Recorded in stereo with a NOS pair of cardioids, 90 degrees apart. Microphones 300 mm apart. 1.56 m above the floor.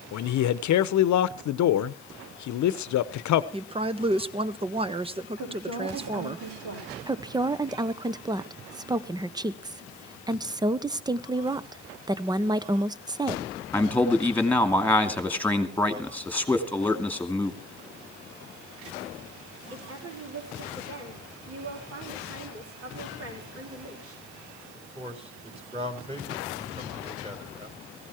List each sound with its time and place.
0.1 s a man speaking: 70° left, 1.0 m
3.5 s a woman speaking: 20° right, 1.1 m
5.4 s a woman speaking: 65° right, 6 m
7.1 s a woman speaking: 15° right, 0.9 m
13.7 s a man speaking: 5° left, 2.5 m
19.7 s a woman speaking: 50° right, 5 m
24.8 s a man speaking: 20° right, 4.5 m